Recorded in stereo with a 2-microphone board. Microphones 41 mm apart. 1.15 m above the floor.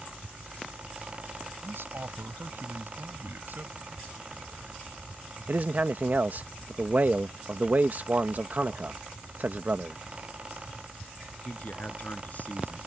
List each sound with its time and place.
1.6 s a man speaking: 80° right; by 4.0 s 55° right (ahead or behind)
5.5 s a man speaking: 50° right (ahead or behind)
11.4 s a man speaking: 40° left (ahead or behind)